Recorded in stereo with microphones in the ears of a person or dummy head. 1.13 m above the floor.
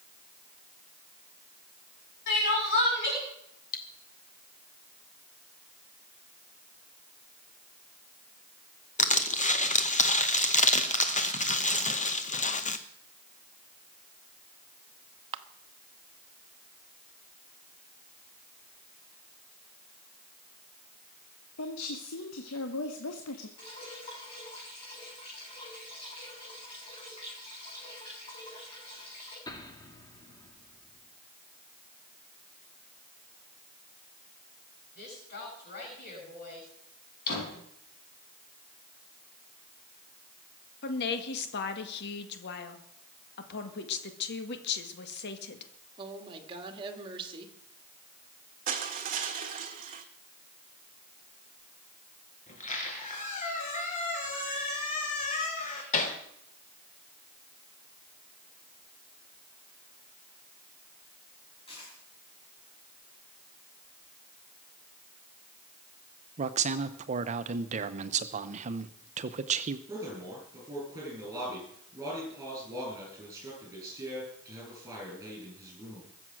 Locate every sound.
2.3 s crying: 55° left (ahead or behind), 7.5 m
3.7 s cutlery clinking: 45° left (ahead or behind), 0.8 m
9.0 s crushing: 35° left (ahead or behind), 0.9 m
15.3 s a camera shutter: 35° right (ahead or behind), 0.8 m
21.6 s a woman speaking: 85° left, 1.4 m
23.6 s dripping: 30° left (ahead or behind), 9.5 m
29.5 s an explosion: 20° left (ahead or behind), 2.5 m
35.0 s a woman speaking: 50° left (ahead or behind), 9.5 m
37.3 s a door slam: 55° left (ahead or behind), 6 m
40.8 s a woman speaking: 60° left (ahead or behind), 1.8 m
46.0 s a woman speaking: 25° right (ahead or behind), 2.5 m
48.7 s crushing: 40° right (ahead or behind), 1.3 m
52.5 s a squeak: 35° left (ahead or behind), 3.5 m
55.9 s hammering: 40° left (ahead or behind), 2 m
61.7 s a dropped coin: 25° left (ahead or behind), 6 m
66.4 s a man speaking: 35° right (ahead or behind), 0.9 m
69.9 s a man speaking: 15° right (ahead or behind), 9.5 m